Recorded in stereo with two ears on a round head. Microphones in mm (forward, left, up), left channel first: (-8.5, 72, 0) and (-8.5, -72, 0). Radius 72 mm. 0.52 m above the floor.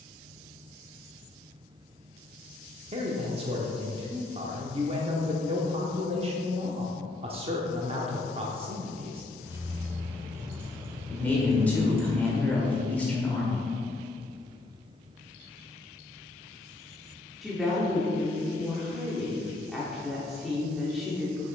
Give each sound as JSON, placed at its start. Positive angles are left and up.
{"t": 2.9, "sound": "a man speaking", "side_deg": -35, "distance_m": 0.8}
{"t": 9.3, "sound": "keys jangling", "side_deg": -15, "distance_m": 1.4}
{"t": 11.1, "sound": "a man speaking", "side_deg": 10, "distance_m": 1.5}
{"t": 17.4, "sound": "a woman speaking", "side_deg": 0, "distance_m": 1.4}